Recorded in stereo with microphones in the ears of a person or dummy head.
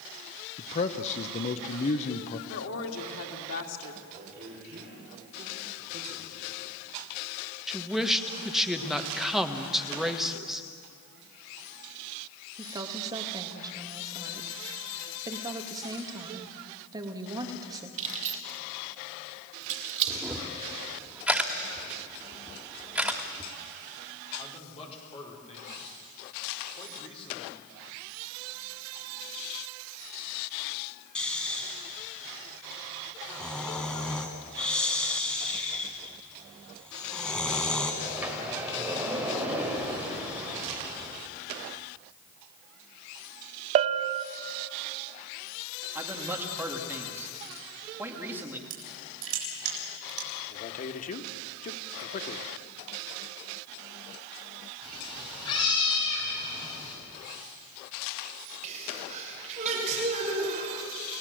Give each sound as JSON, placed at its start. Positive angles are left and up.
{"t": 0.6, "sound": "a man speaking", "side_deg": 40, "distance_m": 0.9}
{"t": 2.5, "sound": "a woman speaking", "side_deg": 70, "distance_m": 2.5}
{"t": 4.0, "sound": "a man speaking", "side_deg": -40, "distance_m": 5.5}
{"t": 7.7, "sound": "a woman speaking", "side_deg": 0, "distance_m": 1.4}
{"t": 12.6, "sound": "a woman speaking", "side_deg": -20, "distance_m": 2.5}
{"t": 18.0, "sound": "keys jangling", "side_deg": -40, "distance_m": 2.0}
{"t": 20.1, "sound": "a camera shutter", "side_deg": -5, "distance_m": 1.2}
{"t": 24.4, "sound": "a man speaking", "side_deg": 30, "distance_m": 4.5}
{"t": 31.1, "sound": "snoring", "side_deg": 10, "distance_m": 2.5}
{"t": 38.0, "sound": "a sliding door", "side_deg": -10, "distance_m": 4.0}
{"t": 43.8, "sound": "a bell", "side_deg": -35, "distance_m": 0.6}
{"t": 46.0, "sound": "a man speaking", "side_deg": -10, "distance_m": 2.5}
{"t": 48.7, "sound": "crushing", "side_deg": -75, "distance_m": 7.5}
{"t": 50.5, "sound": "a man speaking", "side_deg": 40, "distance_m": 1.2}
{"t": 54.8, "sound": "a cat meowing", "side_deg": 30, "distance_m": 5.0}
{"t": 58.6, "sound": "a sneeze", "side_deg": -35, "distance_m": 6.0}